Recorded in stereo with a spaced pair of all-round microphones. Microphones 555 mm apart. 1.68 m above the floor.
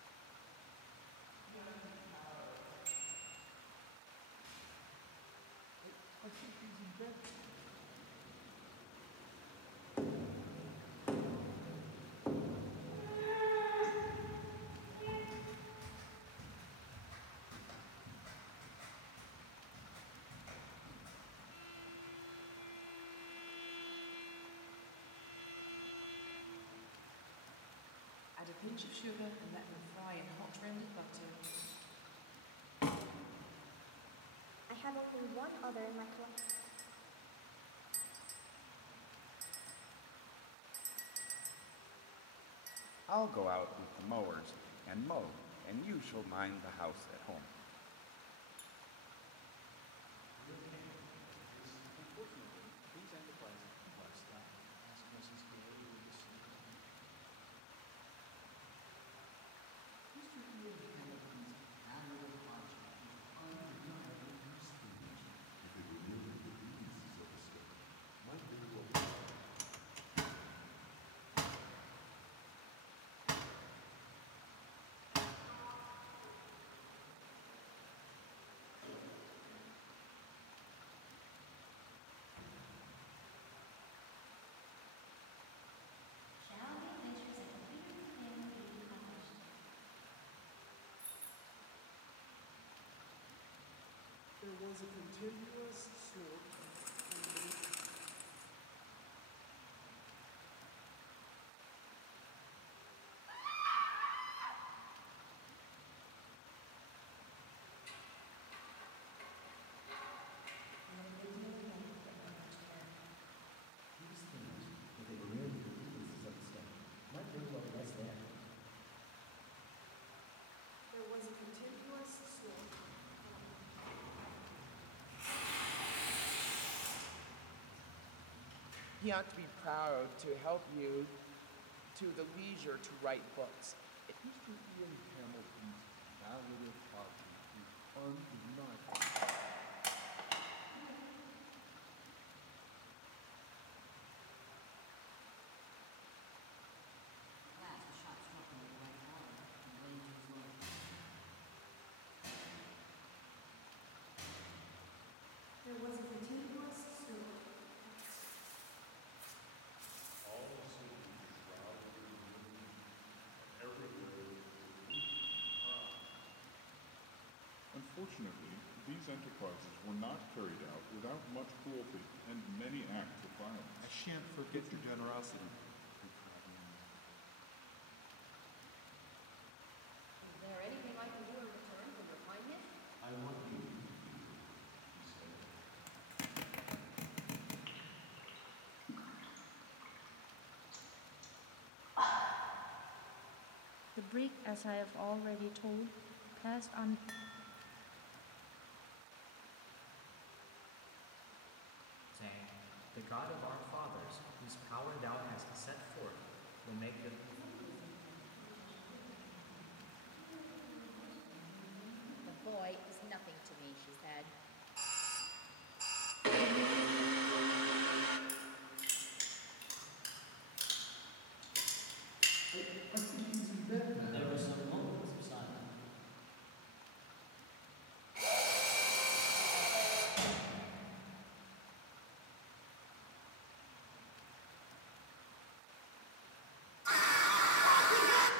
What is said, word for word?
Add a pinch of sugar and let them fry in hot rendered butter. I have only one other in my collection. I'll go out with the mowers and mow, and you shall mind the house at home. Unfortunately, these enterprises require staff as Missus Gay is. Mister Ian Hamilton's annual project is undeniably useful. If it were merely the eases of the study, might very well be. There was a continuous slope from the these things, if they were merely the pieces of the stuff, might very well rest there. There was a continuous slope. He ought to be proud to help you to the leisure to write books. If Mister Ian Hamilton's valuable property is undeniable. That's a shot struck in the right corner and laid to his left. There was a continuous slope. All the cities are shrouded in gloom, and everywhere is pride. Unfortunately, these enterprises were not carried out without much cruelty and many acts of violence. I shan't forget your generosity. Is there anything I can do in return for your kindness? I want you to do it, she said. The brick, as I have already told, passed on. Saying, the God of our fathers, whose power thou hast set forth, will make the. The boy is nothing to me, she said. There were some moments of silence.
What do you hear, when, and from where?
1.5 s a woman speaking: 65° left (ahead or behind), 5 m; by 2.8 s 60° left (ahead or behind), 4.5 m
2.9 s a bicycle bell: 20° right (ahead or behind), 5.5 m
4.4 s a rattle: 35° right (ahead or behind), 7 m
5.8 s a man speaking: 35° right (ahead or behind), 1.1 m
7.2 s tapping: 5° left (ahead or behind), 2.5 m
12.7 s a cat meowing: 60° right (ahead or behind), 4.5 m
15.3 s footsteps: 75° right (ahead or behind), 5.5 m; by 21.4 s 65° right (ahead or behind), 8 m
21.5 s a violin: 30° left (ahead or behind), 1.0 m
28.4 s a woman speaking: 45° left (ahead or behind), 1.6 m
31.4 s cutlery clinking: 65° left (ahead or behind), 3.5 m
32.8 s a door slam: 40° left (ahead or behind), 0.7 m
34.7 s a woman speaking: 65° right (ahead or behind), 1.1 m
36.4 s a bell: 80° right, 0.9 m
43.1 s a man speaking: 60° left (ahead or behind), 0.6 m
48.6 s a squeak: 30° left (ahead or behind), 1.4 m
50.4 s a man speaking: 60° left (ahead or behind), 4.5 m
52.0 s a man speaking: 10° left (ahead or behind), 1.3 m
53.9 s a man speaking: 60° right (ahead or behind), 1.5 m
60.1 s a man speaking: 35° right (ahead or behind), 2.5 m
64.4 s a man speaking: 50° left (ahead or behind), 1.8 m
68.9 s a door slam: 40° right (ahead or behind), 0.7 m
75.4 s a sliding door: 70° left (ahead or behind), 5 m
82.4 s a thud: 80° right, 6.5 m
86.4 s a woman speaking: 55° left (ahead or behind), 7 m
91.0 s keys jangling: 65° right (ahead or behind), 2.0 m
94.4 s a woman speaking: 20° left (ahead or behind), 1.3 m
96.5 s a bird: 30° left (ahead or behind), 0.6 m
103.3 s a scream: 80° right, 2 m
107.9 s scissors: 20° left (ahead or behind), 4 m
110.9 s a woman speaking: 75° right (ahead or behind), 3.5 m
114.0 s a man speaking: 10° left (ahead or behind), 3 m
120.9 s a woman speaking: 75° right (ahead or behind), 2.5 m
122.5 s tearing paper: 85° right, 6 m
129.0 s a woman speaking: 65° right (ahead or behind), 0.5 m
134.2 s a man speaking: 75° right (ahead or behind), 0.7 m
138.9 s crushing: 60° right (ahead or behind), 1.8 m
140.7 s a giggle: 45° right (ahead or behind), 7 m
147.4 s a man speaking: 45° right (ahead or behind), 3.5 m
150.6 s a rattle: 80° left, 5.5 m
155.6 s a woman speaking: 45° left (ahead or behind), 4 m
158.0 s tearing paper: 85° right, 2 m
160.2 s a man speaking: 70° left (ahead or behind), 3 m
164.9 s a ringtone: 50° left (ahead or behind), 1.5 m
167.7 s a man speaking: 15° left (ahead or behind), 0.9 m
173.8 s a man speaking: 40° left (ahead or behind), 0.7 m
180.2 s a woman speaking: 75° right (ahead or behind), 1.2 m
183.0 s a man speaking: 50° right (ahead or behind), 4 m
185.9 s a zipper: 40° left (ahead or behind), 0.8 m
187.7 s a gasp: 35° left (ahead or behind), 3.5 m
194.0 s a woman speaking: 50° left (ahead or behind), 0.5 m
197.1 s a chime: centre (ahead or behind), 0.8 m
202.1 s a man speaking: 25° left (ahead or behind), 2.0 m
207.2 s a woman speaking: 85° left, 6.5 m
212.3 s a woman speaking: 15° left (ahead or behind), 0.8 m
214.8 s a doorbell: 50° right (ahead or behind), 1.0 m
216.2 s a blender: 40° right (ahead or behind), 0.9 m
218.3 s crushing: 15° right (ahead or behind), 4 m
222.5 s a man speaking: 15° left (ahead or behind), 4.5 m
224.1 s a man speaking: 75° left (ahead or behind), 4.5 m
228.2 s a drill: 15° right (ahead or behind), 4 m
230.2 s a gunshot: 65° right (ahead or behind), 1.5 m
236.8 s a scream: 30° right (ahead or behind), 1.4 m